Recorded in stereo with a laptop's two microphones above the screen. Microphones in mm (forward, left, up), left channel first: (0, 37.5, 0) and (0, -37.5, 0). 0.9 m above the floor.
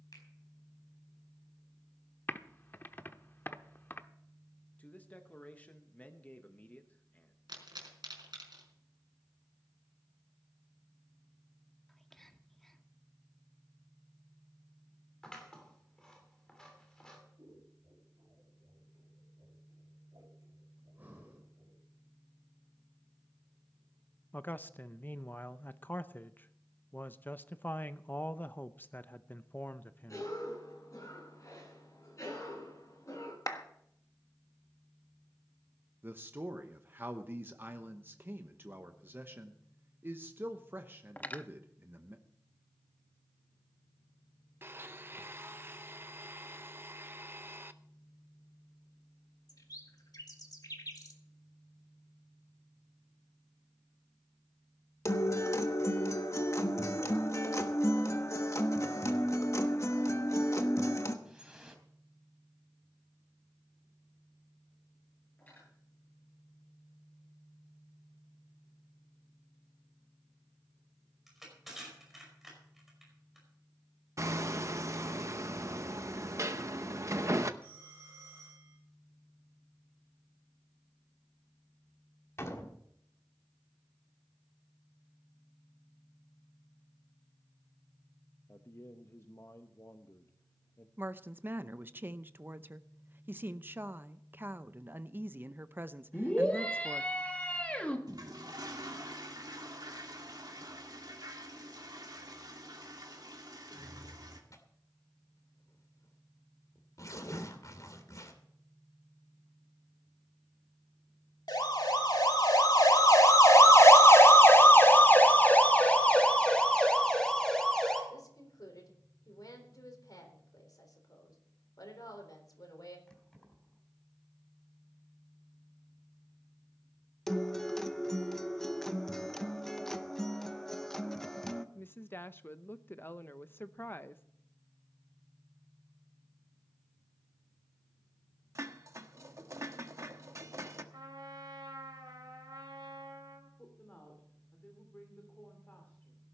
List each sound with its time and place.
0.1 s a finger snap: 60° left (ahead or behind), 4.5 m
2.3 s typing on a keyboard: 30° left (ahead or behind), 0.9 m
4.8 s a man speaking: 25° left (ahead or behind), 0.8 m
7.5 s a pop: 80° right, 4.5 m
11.9 s whispering: 5° left (ahead or behind), 1.9 m
15.2 s scissors: 10° left (ahead or behind), 3 m
17.4 s scissors: 65° right (ahead or behind), 6.5 m
20.8 s breathing: 25° right (ahead or behind), 3 m
24.3 s a man speaking: 30° left (ahead or behind), 0.6 m
30.1 s a cough: 50° left (ahead or behind), 9.5 m
33.5 s a clap: 55° left (ahead or behind), 1.4 m
36.0 s a man speaking: 30° right (ahead or behind), 1.0 m
41.2 s cutlery clinking: 20° left (ahead or behind), 0.7 m
44.6 s a blender: 30° right (ahead or behind), 0.6 m
49.5 s a bird: 60° left (ahead or behind), 1.9 m
55.0 s a guitar: 45° left (ahead or behind), 1.1 m
61.2 s dripping: 10° right (ahead or behind), 3.5 m
65.4 s cutlery clinking: 25° left (ahead or behind), 8.5 m
71.3 s crushing: 5° right (ahead or behind), 5 m
74.2 s hammering: 45° right (ahead or behind), 0.7 m
77.6 s a phone ringing: 30° right (ahead or behind), 5.5 m
82.4 s a door slam: 40° left (ahead or behind), 1.5 m
88.5 s a man speaking: 45° left (ahead or behind), 0.7 m
91.0 s a woman speaking: 30° right (ahead or behind), 0.6 m
96.1 s a scream: 20° left (ahead or behind), 2 m
98.1 s a toilet flushing: 70° right (ahead or behind), 2.5 m
104.5 s tearing paper: 50° left (ahead or behind), 2.5 m
111.5 s a siren: 75° left (ahead or behind), 2 m; by 118.0 s 5° left (ahead or behind), 4 m
118.1 s a woman speaking: 60° left (ahead or behind), 4 m
123.1 s keys jangling: 10° left (ahead or behind), 4.5 m
127.3 s a guitar: 10° left (ahead or behind), 0.8 m
131.8 s a woman speaking: 30° left (ahead or behind), 0.6 m
138.6 s dishes clattering: 45° right (ahead or behind), 1.1 m
140.9 s a trumpet: 75° right (ahead or behind), 2.5 m
143.6 s a woman speaking: 25° left (ahead or behind), 2 m